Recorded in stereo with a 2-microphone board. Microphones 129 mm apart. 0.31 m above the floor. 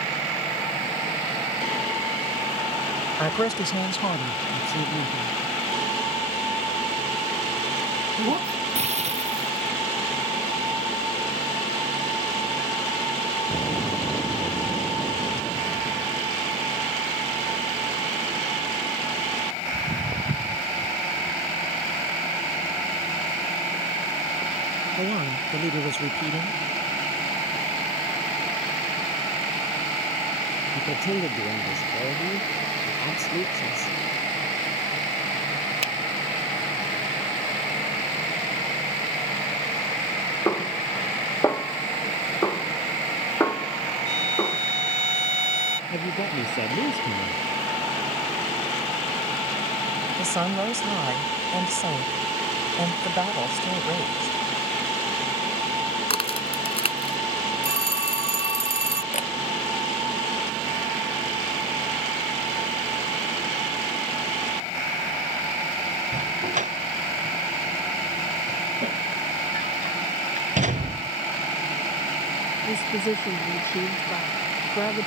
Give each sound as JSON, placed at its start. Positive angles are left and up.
{"t": 3.2, "sound": "a man speaking", "side_deg": 10}
{"t": 8.2, "sound": "breaking glass", "side_deg": -60}
{"t": 13.5, "sound": "an explosion", "side_deg": 25}
{"t": 19.7, "sound": "footsteps", "side_deg": -40}
{"t": 25.0, "sound": "a man speaking", "side_deg": -60}
{"t": 30.8, "sound": "a man speaking", "side_deg": 25}
{"t": 35.8, "sound": "a finger snap", "side_deg": -55}
{"t": 40.5, "sound": "a snare drum", "side_deg": 20}
{"t": 44.1, "sound": "a violin", "side_deg": 70}
{"t": 45.9, "sound": "a man speaking", "side_deg": 70}
{"t": 50.2, "sound": "a woman speaking", "side_deg": -20}
{"t": 56.1, "sound": "a crack", "side_deg": 50}
{"t": 57.6, "sound": "a phone ringing", "side_deg": 50}
{"t": 59.1, "sound": "a camera shutter", "side_deg": 75}
{"t": 66.1, "sound": "a dog barking", "side_deg": -70}
{"t": 72.7, "sound": "a woman speaking", "side_deg": 20}